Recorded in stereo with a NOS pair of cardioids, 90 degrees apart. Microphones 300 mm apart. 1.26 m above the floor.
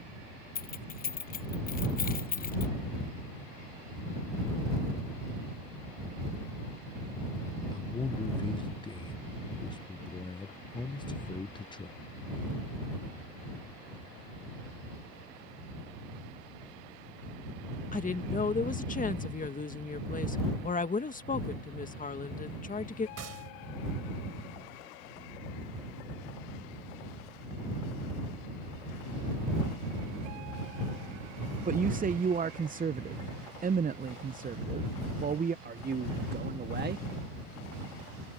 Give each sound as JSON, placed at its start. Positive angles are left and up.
{"t": 0.6, "sound": "keys jangling", "azimuth_deg": 30}
{"t": 7.7, "sound": "a man speaking", "azimuth_deg": 15}
{"t": 17.9, "sound": "a woman speaking", "azimuth_deg": 25}
{"t": 23.2, "sound": "a gunshot", "azimuth_deg": -55}
{"t": 31.6, "sound": "a man speaking", "azimuth_deg": -30}
{"t": 35.6, "sound": "a man speaking", "azimuth_deg": -35}